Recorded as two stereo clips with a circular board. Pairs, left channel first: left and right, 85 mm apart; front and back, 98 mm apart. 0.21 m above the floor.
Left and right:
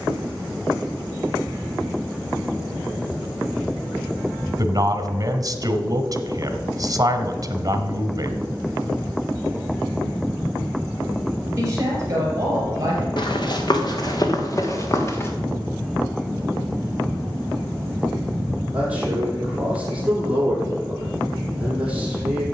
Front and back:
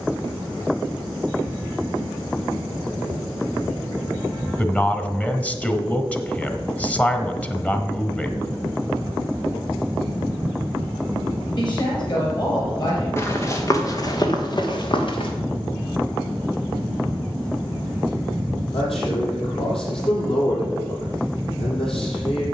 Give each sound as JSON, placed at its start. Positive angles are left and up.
{"t": 4.6, "sound": "a man speaking", "azimuth_deg": -70, "distance_m": 1.3}
{"t": 11.6, "sound": "a woman speaking", "azimuth_deg": -40, "distance_m": 4.5}
{"t": 13.2, "sound": "running footsteps", "azimuth_deg": 65, "distance_m": 2.5}
{"t": 18.7, "sound": "a man speaking", "azimuth_deg": -15, "distance_m": 6.0}